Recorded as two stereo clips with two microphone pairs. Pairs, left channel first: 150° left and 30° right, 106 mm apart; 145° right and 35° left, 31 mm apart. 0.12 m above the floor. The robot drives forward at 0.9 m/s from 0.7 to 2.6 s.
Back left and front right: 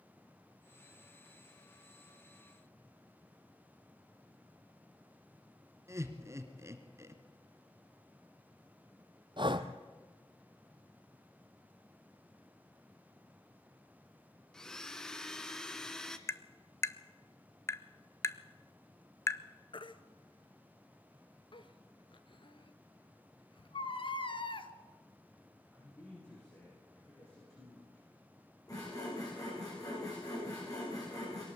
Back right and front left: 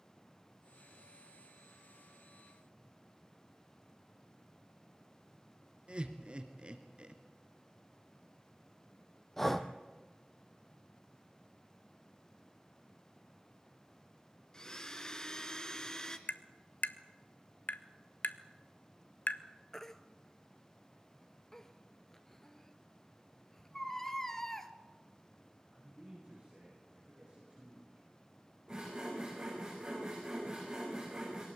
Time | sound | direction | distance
5.9 | laughter | 10° left | 1.7 m
9.4 | breathing | 70° right | 1.1 m
14.5 | a blender | 135° right | 1.2 m
16.3 | tapping | 155° right | 0.7 m
19.7 | a baby crying | 135° left | 0.9 m
25.7 | a man speaking | 90° left | 8.5 m
28.7 | sawing | 95° left | 8 m